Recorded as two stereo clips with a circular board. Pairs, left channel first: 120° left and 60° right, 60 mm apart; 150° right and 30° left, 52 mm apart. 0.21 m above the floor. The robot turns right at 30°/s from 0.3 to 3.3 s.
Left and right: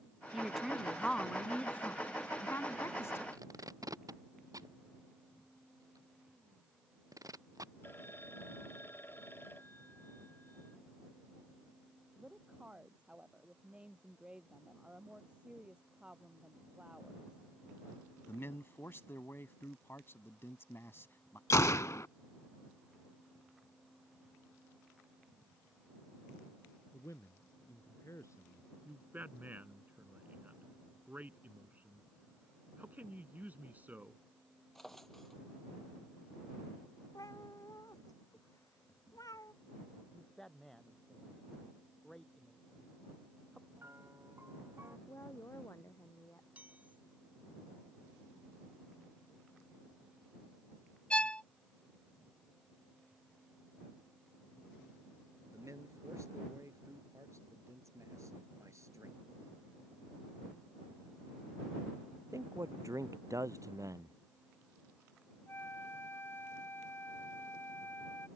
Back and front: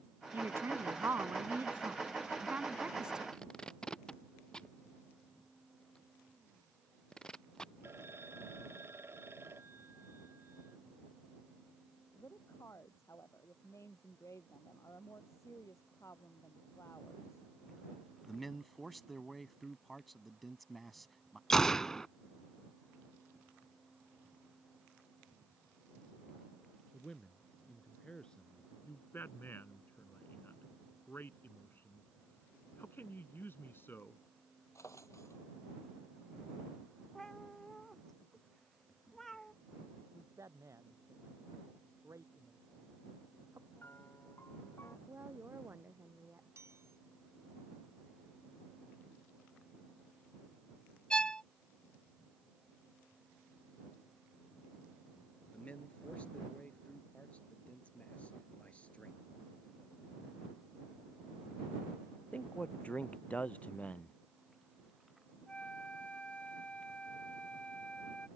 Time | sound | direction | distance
0.3 | a woman speaking | 20° left | ?
3.3 | tape being pulled | 75° right | ?
7.8 | a phone ringing | 65° left | ?
12.2 | a woman speaking | 135° right | ?
18.3 | a man speaking | 125° left | ?
21.5 | a gunshot | 135° left | ?
26.9 | a man speaking | 140° left | ?
28.9 | a man speaking | 115° right | ?
34.8 | a drawer | 155° right | ?
37.1 | a cat meowing | 130° left | ?
40.1 | a man speaking | 35° left | ?
43.8 | a piano | 110° right | ?
45.1 | a woman speaking | 75° left | ?
46.6 | a chime | 5° left | ?
51.1 | a violin | 165° left | ?
55.5 | a man speaking | 85° right | ?
62.3 | a man speaking | 85° right | ?
65.5 | a flute | 155° left | ?